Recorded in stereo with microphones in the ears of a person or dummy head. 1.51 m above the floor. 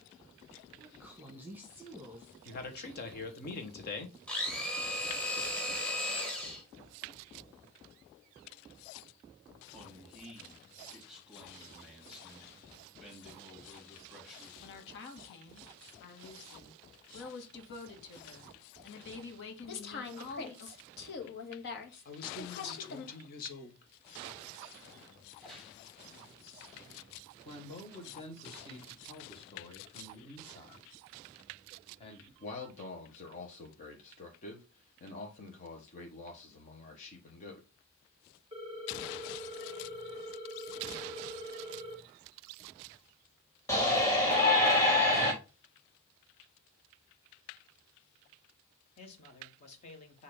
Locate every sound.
0.8 s a woman speaking: 10° right (ahead or behind), 1.7 m
2.5 s a man speaking: 50° left (ahead or behind), 1.3 m
4.3 s a blender: 10° left (ahead or behind), 1.8 m
9.7 s a man speaking: 5° right (ahead or behind), 2 m
14.6 s a woman speaking: 65° left (ahead or behind), 1.6 m
19.7 s a woman speaking: 55° left (ahead or behind), 1.6 m
22.1 s a man speaking: 50° left (ahead or behind), 1.5 m
25.3 s a crack: 5° left (ahead or behind), 2.5 m
27.4 s a man speaking: 30° left (ahead or behind), 1.7 m
32.4 s a man speaking: 45° left (ahead or behind), 1.3 m
38.5 s a ringtone: 25° right (ahead or behind), 0.9 m
43.7 s a shout: 15° left (ahead or behind), 3.5 m
49.0 s a man speaking: 35° left (ahead or behind), 1.9 m